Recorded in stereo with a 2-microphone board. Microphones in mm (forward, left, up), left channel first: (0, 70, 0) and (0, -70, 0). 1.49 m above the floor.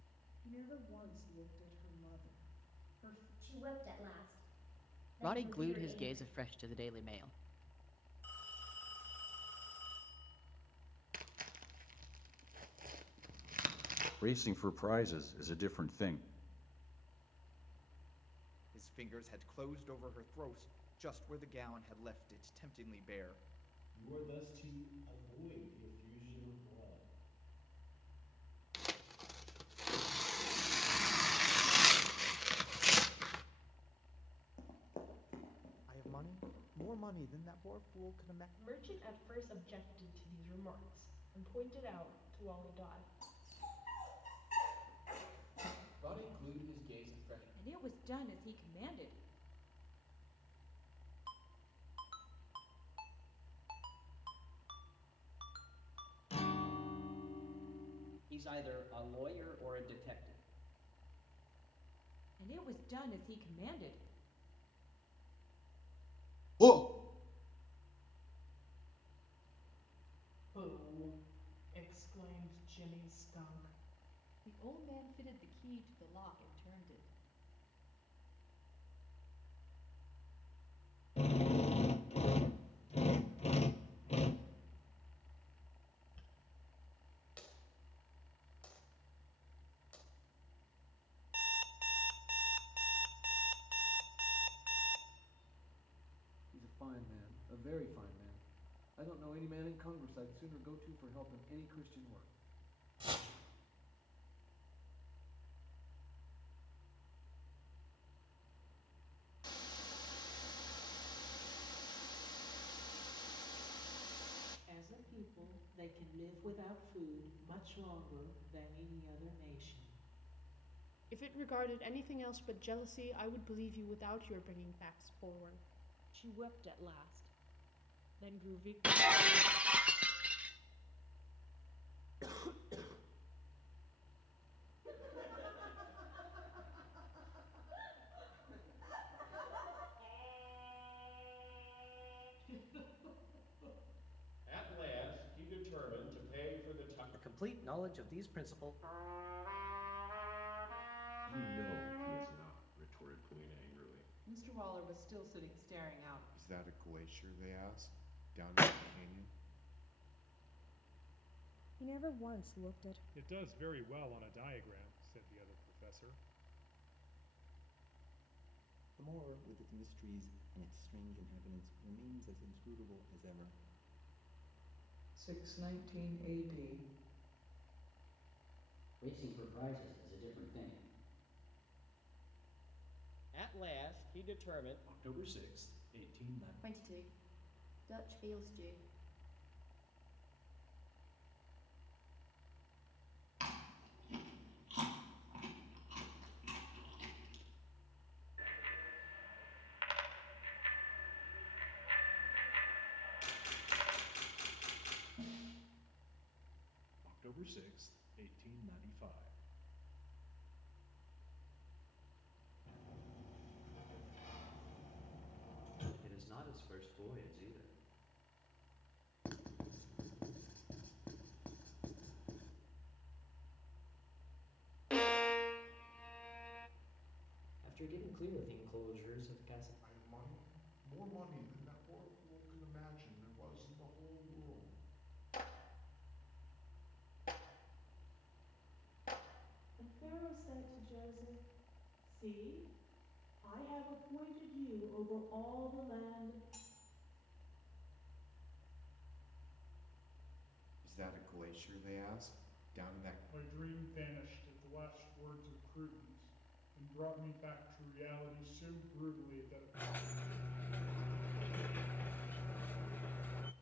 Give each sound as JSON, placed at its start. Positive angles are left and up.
{"t": 0.4, "sound": "a woman speaking", "side_deg": 80, "distance_m": 4.0}
{"t": 3.4, "sound": "a woman speaking", "side_deg": -20, "distance_m": 9.0}
{"t": 5.2, "sound": "a man speaking", "side_deg": 10, "distance_m": 0.5}
{"t": 8.2, "sound": "a phone ringing", "side_deg": 15, "distance_m": 5.5}
{"t": 11.1, "sound": "tearing paper", "side_deg": -90, "distance_m": 0.7}
{"t": 14.2, "sound": "a man speaking", "side_deg": 20, "distance_m": 0.6}
{"t": 18.7, "sound": "a man speaking", "side_deg": 5, "distance_m": 1.0}
{"t": 23.9, "sound": "a man speaking", "side_deg": 75, "distance_m": 6.5}
{"t": 28.7, "sound": "tearing paper", "side_deg": 0, "distance_m": 0.6}
{"t": 34.6, "sound": "running footsteps", "side_deg": 70, "distance_m": 4.0}
{"t": 35.9, "sound": "a man speaking", "side_deg": 30, "distance_m": 0.9}
{"t": 38.6, "sound": "a woman speaking", "side_deg": 10, "distance_m": 6.0}
{"t": 43.2, "sound": "a dog barking", "side_deg": 70, "distance_m": 3.0}
{"t": 46.0, "sound": "a man speaking", "side_deg": -40, "distance_m": 5.0}
{"t": 47.6, "sound": "a woman speaking", "side_deg": 30, "distance_m": 2.5}
{"t": 51.3, "sound": "a ringtone", "side_deg": -35, "distance_m": 0.9}
{"t": 56.3, "sound": "a guitar", "side_deg": 50, "distance_m": 0.5}
{"t": 58.3, "sound": "a man speaking", "side_deg": -40, "distance_m": 3.0}
{"t": 62.4, "sound": "a woman speaking", "side_deg": 30, "distance_m": 1.6}
{"t": 66.6, "sound": "a shout", "side_deg": 30, "distance_m": 0.6}
{"t": 70.5, "sound": "a woman speaking", "side_deg": 55, "distance_m": 7.0}
{"t": 74.5, "sound": "a woman speaking", "side_deg": 60, "distance_m": 3.0}
{"t": 81.2, "sound": "a drill", "side_deg": 50, "distance_m": 0.8}
{"t": 86.2, "sound": "a dropped coin", "side_deg": 10, "distance_m": 3.0}
{"t": 91.3, "sound": "an alarm clock", "side_deg": -15, "distance_m": 0.9}
{"t": 96.5, "sound": "a man speaking", "side_deg": -15, "distance_m": 2.0}
{"t": 103.0, "sound": "a whoosh", "side_deg": -40, "distance_m": 1.9}
{"t": 109.4, "sound": "a hiss", "side_deg": 30, "distance_m": 1.2}
{"t": 114.7, "sound": "a woman speaking", "side_deg": -60, "distance_m": 3.5}
{"t": 121.1, "sound": "a woman speaking", "side_deg": 65, "distance_m": 1.0}
{"t": 126.1, "sound": "a woman speaking", "side_deg": -45, "distance_m": 1.1}
{"t": 128.8, "sound": "breaking glass", "side_deg": -10, "distance_m": 0.7}
{"t": 132.2, "sound": "a cough", "side_deg": -25, "distance_m": 1.6}
{"t": 134.8, "sound": "laughter", "side_deg": -30, "distance_m": 3.0}
{"t": 140.0, "sound": "singing", "side_deg": -35, "distance_m": 8.5}
{"t": 142.4, "sound": "a giggle", "side_deg": 45, "distance_m": 7.0}
{"t": 144.5, "sound": "a man speaking", "side_deg": 80, "distance_m": 8.5}
{"t": 147.1, "sound": "a man speaking", "side_deg": 0, "distance_m": 1.9}
{"t": 148.8, "sound": "a trumpet", "side_deg": -30, "distance_m": 2.5}
{"t": 151.3, "sound": "a man speaking", "side_deg": 20, "distance_m": 1.8}
{"t": 154.3, "sound": "a woman speaking", "side_deg": -30, "distance_m": 3.0}
{"t": 156.3, "sound": "a man speaking", "side_deg": -75, "distance_m": 1.4}
{"t": 158.6, "sound": "a clap", "side_deg": 15, "distance_m": 0.8}
{"t": 161.8, "sound": "a woman speaking", "side_deg": 40, "distance_m": 0.5}
{"t": 163.2, "sound": "a man speaking", "side_deg": -75, "distance_m": 1.0}
{"t": 169.0, "sound": "a man speaking", "side_deg": -65, "distance_m": 1.8}
{"t": 175.2, "sound": "a woman speaking", "side_deg": -30, "distance_m": 7.5}
{"t": 179.0, "sound": "a man speaking", "side_deg": 50, "distance_m": 4.5}
{"t": 183.3, "sound": "a man speaking", "side_deg": 55, "distance_m": 1.3}
{"t": 184.9, "sound": "a man speaking", "side_deg": -50, "distance_m": 3.0}
{"t": 186.6, "sound": "a woman speaking", "side_deg": -20, "distance_m": 3.5}
{"t": 193.4, "sound": "chewing", "side_deg": -65, "distance_m": 3.5}
{"t": 198.4, "sound": "a bicycle bell", "side_deg": -40, "distance_m": 3.5}
{"t": 203.2, "sound": "a camera shutter", "side_deg": 65, "distance_m": 4.5}
{"t": 205.2, "sound": "a snare drum", "side_deg": -70, "distance_m": 4.0}
{"t": 207.0, "sound": "a man speaking", "side_deg": -75, "distance_m": 2.0}
{"t": 212.7, "sound": "a sliding door", "side_deg": 65, "distance_m": 3.0}
{"t": 216.0, "sound": "a man speaking", "side_deg": 10, "distance_m": 3.5}
{"t": 219.2, "sound": "writing", "side_deg": 15, "distance_m": 1.5}
{"t": 224.9, "sound": "a violin", "side_deg": 10, "distance_m": 0.8}
{"t": 227.6, "sound": "a man speaking", "side_deg": 55, "distance_m": 4.0}
{"t": 229.8, "sound": "a man speaking", "side_deg": 5, "distance_m": 10.0}
{"t": 235.3, "sound": "a clap", "side_deg": 85, "distance_m": 2.5}
{"t": 239.8, "sound": "a woman speaking", "side_deg": 35, "distance_m": 5.5}
{"t": 246.5, "sound": "cutlery clinking", "side_deg": 0, "distance_m": 7.5}
{"t": 250.8, "sound": "a man speaking", "side_deg": -70, "distance_m": 3.0}
{"t": 253.3, "sound": "a man speaking", "side_deg": 80, "distance_m": 6.5}
{"t": 259.7, "sound": "a squeak", "side_deg": 15, "distance_m": 0.7}